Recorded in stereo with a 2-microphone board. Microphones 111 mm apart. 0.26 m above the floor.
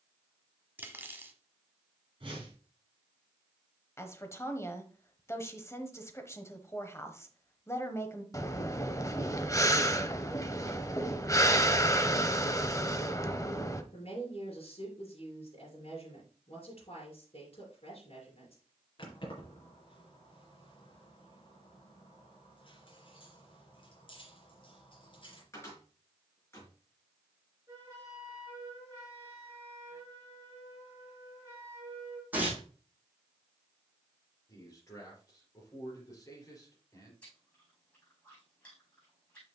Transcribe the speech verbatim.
As for Tonia, though she sends description to the poorhouse, let her make 'em. For many years a suit was used as a measurement. Once or twice they took fresh measurements. These drafts afford the safest and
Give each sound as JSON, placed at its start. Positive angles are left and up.
{"t": 0.8, "sound": "cutlery clinking", "side_deg": -15, "distance_m": 1.0}
{"t": 2.2, "sound": "a whoosh", "side_deg": -50, "distance_m": 3.0}
{"t": 4.0, "sound": "a woman speaking", "side_deg": 25, "distance_m": 1.1}
{"t": 8.3, "sound": "breathing", "side_deg": 30, "distance_m": 0.7}
{"t": 13.9, "sound": "a woman speaking", "side_deg": 60, "distance_m": 3.5}
{"t": 19.0, "sound": "keys jangling", "side_deg": 50, "distance_m": 3.0}
{"t": 25.5, "sound": "a cupboard door", "side_deg": 25, "distance_m": 4.5}
{"t": 27.7, "sound": "a flute", "side_deg": -25, "distance_m": 3.5}
{"t": 32.3, "sound": "tearing paper", "side_deg": -15, "distance_m": 4.5}
{"t": 34.5, "sound": "a man speaking", "side_deg": 30, "distance_m": 5.0}
{"t": 37.2, "sound": "chewing", "side_deg": 10, "distance_m": 6.0}